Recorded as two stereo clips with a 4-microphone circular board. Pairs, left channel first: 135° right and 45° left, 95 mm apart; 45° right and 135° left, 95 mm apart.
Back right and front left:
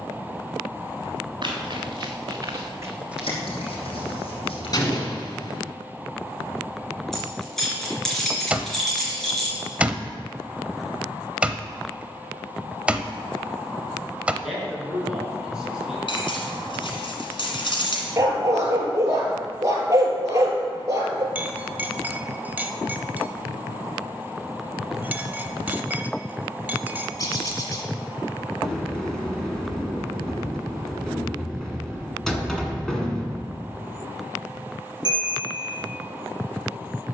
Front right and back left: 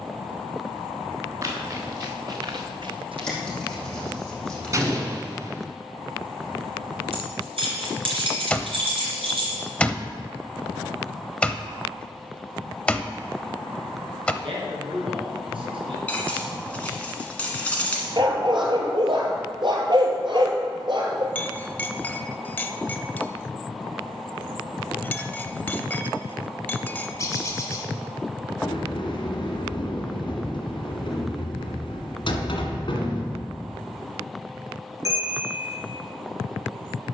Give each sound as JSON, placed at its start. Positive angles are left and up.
{"t": 1.4, "sound": "running footsteps", "azimuth_deg": 85, "distance_m": 3.0}
{"t": 3.2, "sound": "a bird", "azimuth_deg": -120, "distance_m": 4.0}
{"t": 4.7, "sound": "an explosion", "azimuth_deg": -175, "distance_m": 1.8}
{"t": 7.1, "sound": "keys jangling", "azimuth_deg": 140, "distance_m": 3.0}
{"t": 8.5, "sound": "an alarm clock", "azimuth_deg": 5, "distance_m": 0.6}
{"t": 14.4, "sound": "a man speaking", "azimuth_deg": 130, "distance_m": 4.5}
{"t": 16.1, "sound": "cutlery clinking", "azimuth_deg": -120, "distance_m": 1.9}
{"t": 18.2, "sound": "a dog barking", "azimuth_deg": 100, "distance_m": 1.8}
{"t": 21.4, "sound": "a clink", "azimuth_deg": 0, "distance_m": 0.7}
{"t": 27.2, "sound": "a bird", "azimuth_deg": -95, "distance_m": 1.6}
{"t": 28.6, "sound": "a sliding door", "azimuth_deg": -50, "distance_m": 1.8}
{"t": 35.0, "sound": "a bell", "azimuth_deg": -165, "distance_m": 1.9}